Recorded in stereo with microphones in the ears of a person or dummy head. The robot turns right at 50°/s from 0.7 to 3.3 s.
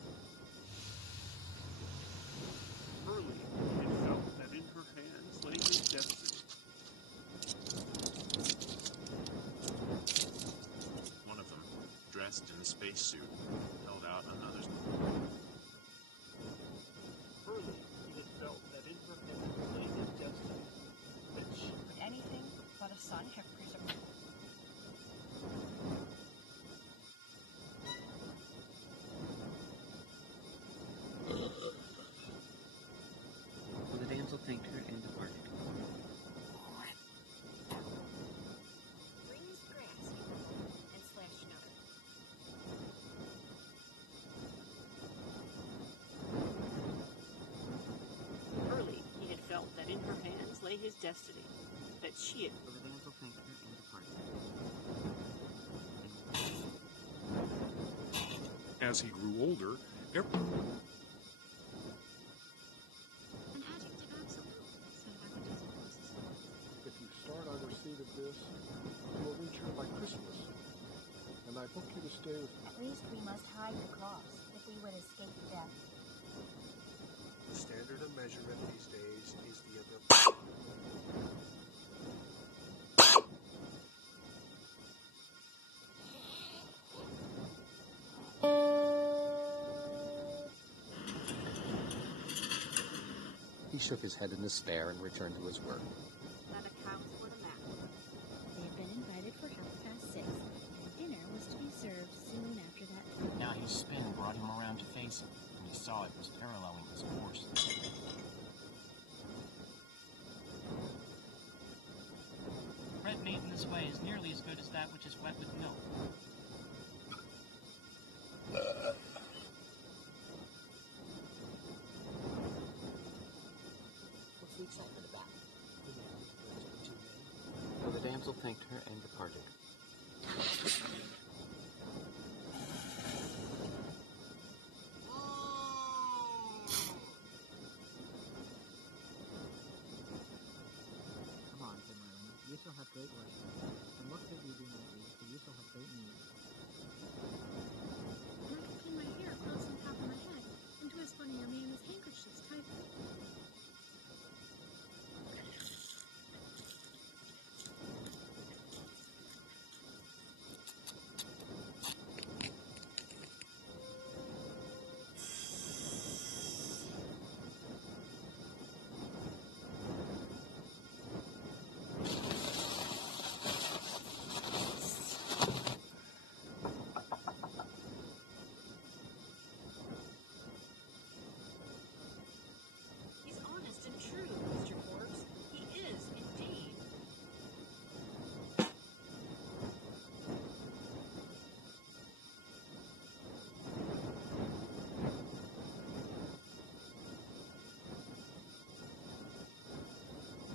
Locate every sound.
3.1 s a man speaking: 85° left; by 6.4 s 75° left (ahead or behind)
5.4 s a pop: 70° right (ahead or behind)
11.2 s a man speaking: 90° right
17.5 s a man speaking: 30° left (ahead or behind)
21.9 s a woman speaking: 50° left (ahead or behind)
23.9 s a microwave: 5° left (ahead or behind)
27.9 s a violin: 50° left (ahead or behind)
31.3 s a bird: 35° left (ahead or behind)
33.9 s a man speaking: 50° right (ahead or behind)
36.5 s throat clearing: 20° left (ahead or behind)
39.3 s a woman speaking: 60° left (ahead or behind)
48.7 s a man speaking: 60° left (ahead or behind)
52.7 s a man speaking: 10° right (ahead or behind)
56.3 s a rattle: 40° left (ahead or behind)
58.8 s a man speaking: 70° left (ahead or behind)
60.3 s a snare drum: 25° left (ahead or behind)
63.5 s a woman speaking: 60° right (ahead or behind)
66.8 s a man speaking: 5° right (ahead or behind)
72.7 s a woman speaking: 10° right (ahead or behind)
77.5 s a man speaking: 70° left (ahead or behind)
80.1 s a drill: 15° left (ahead or behind)
85.8 s a zipper: 10° left (ahead or behind)
88.4 s a guitar: 15° right (ahead or behind)
90.9 s a dropped coin: 50° left (ahead or behind)
93.7 s a man speaking: 15° right (ahead or behind)
96.5 s a woman speaking: 65° right (ahead or behind)
98.5 s a woman speaking: 40° left (ahead or behind)
103.4 s a man speaking: 35° left (ahead or behind)
107.5 s breaking glass: 80° left
113.0 s a man speaking: 55° left (ahead or behind)
117.1 s a splash: 20° left (ahead or behind)
118.5 s a bird: 15° left (ahead or behind)
124.4 s a man speaking: 25° right (ahead or behind)
127.8 s a man speaking: 30° left (ahead or behind)
130.2 s a sneeze: 50° right (ahead or behind)
132.4 s a drawer: 70° left (ahead or behind)
135.0 s a shout: 65° right (ahead or behind)
136.7 s tearing paper: 65° right (ahead or behind)
141.5 s a man speaking: 10° right (ahead or behind)
148.5 s a woman speaking: 65° left (ahead or behind)
155.3 s a running tap: 35° right (ahead or behind)
160.5 s tape being pulled: 30° left (ahead or behind)
162.2 s chewing: 15° left (ahead or behind)
163.7 s a flute: 50° left (ahead or behind)
165.2 s sawing: 70° right (ahead or behind)
172.1 s crumpling: 30° left (ahead or behind)
174.8 s whispering: 75° left (ahead or behind)
176.6 s knocking: 30° left (ahead or behind)
183.2 s a woman speaking: 40° right (ahead or behind)
188.6 s a snare drum: 10° right (ahead or behind)